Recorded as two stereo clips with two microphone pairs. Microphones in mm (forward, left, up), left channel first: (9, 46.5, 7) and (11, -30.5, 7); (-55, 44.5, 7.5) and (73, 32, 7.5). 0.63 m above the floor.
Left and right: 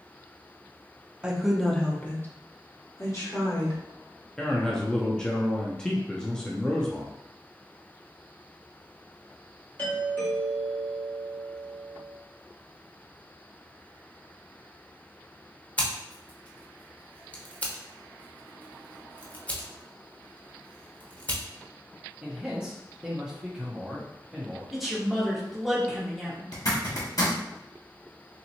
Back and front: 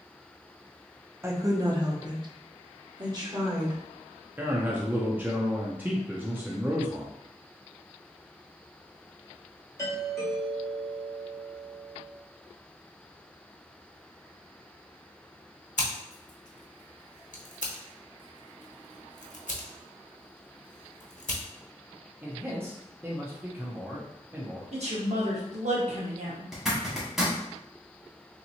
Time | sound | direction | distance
1.2 | a woman speaking | 30° right | 0.6 m
4.4 | a man speaking | 35° left | 0.5 m
9.8 | a doorbell | 135° left | 1.4 m
15.8 | scissors | 160° left | 0.8 m
22.2 | a man speaking | 25° right | 0.7 m
24.7 | a woman speaking | straight ahead | 1.2 m
26.5 | a zipper | 80° left | 1.5 m